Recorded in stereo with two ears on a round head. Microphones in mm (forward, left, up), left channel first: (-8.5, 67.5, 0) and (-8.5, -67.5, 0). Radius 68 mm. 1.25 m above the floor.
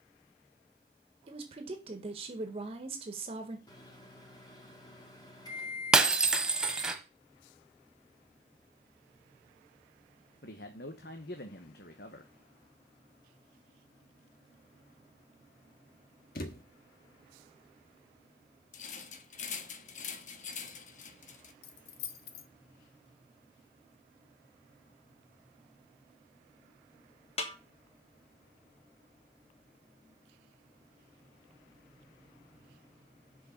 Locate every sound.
1.3 s a woman speaking: 35° right (ahead or behind), 1.7 m
3.7 s a microwave: 30° left (ahead or behind), 2 m
5.9 s breaking glass: 5° right (ahead or behind), 1.2 m
10.4 s a man speaking: 75° left (ahead or behind), 1.0 m
16.4 s a thud: 65° left (ahead or behind), 1.2 m
18.7 s a rattle: 50° left (ahead or behind), 0.9 m
21.6 s keys jangling: 80° left, 0.8 m
27.4 s a snare drum: 45° left (ahead or behind), 1.5 m